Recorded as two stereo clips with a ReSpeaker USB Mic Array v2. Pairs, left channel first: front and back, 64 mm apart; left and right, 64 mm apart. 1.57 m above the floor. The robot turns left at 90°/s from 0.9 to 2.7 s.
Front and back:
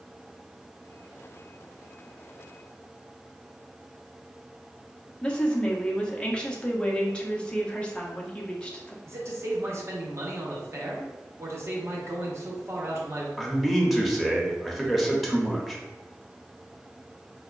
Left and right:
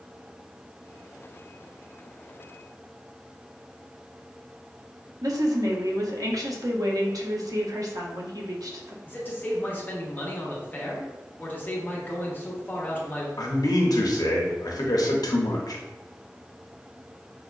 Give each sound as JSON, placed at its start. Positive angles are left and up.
{"t": 5.2, "sound": "a woman speaking", "azimuth_deg": -70, "distance_m": 0.7}
{"t": 9.1, "sound": "a man speaking", "azimuth_deg": 145, "distance_m": 1.0}
{"t": 13.4, "sound": "a man speaking", "azimuth_deg": 90, "distance_m": 0.7}